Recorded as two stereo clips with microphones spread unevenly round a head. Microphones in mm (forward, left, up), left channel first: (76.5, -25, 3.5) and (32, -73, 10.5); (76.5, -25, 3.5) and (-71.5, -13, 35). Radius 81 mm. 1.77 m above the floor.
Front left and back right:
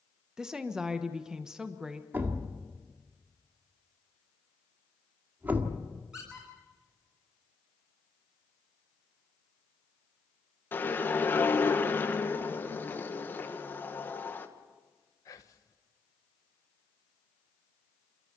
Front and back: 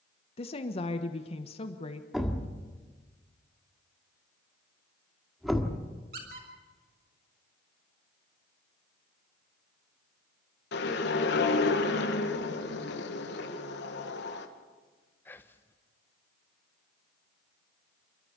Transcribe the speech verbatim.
This anxiety became so great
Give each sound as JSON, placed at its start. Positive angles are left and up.
{"t": 0.4, "sound": "a woman speaking", "azimuth_deg": -60, "distance_m": 1.2}
{"t": 2.1, "sound": "a thud", "azimuth_deg": -115, "distance_m": 1.5}
{"t": 6.1, "sound": "a squeak", "azimuth_deg": 145, "distance_m": 4.0}
{"t": 10.7, "sound": "a whoosh", "azimuth_deg": -15, "distance_m": 1.9}
{"t": 15.2, "sound": "whispering", "azimuth_deg": 80, "distance_m": 1.0}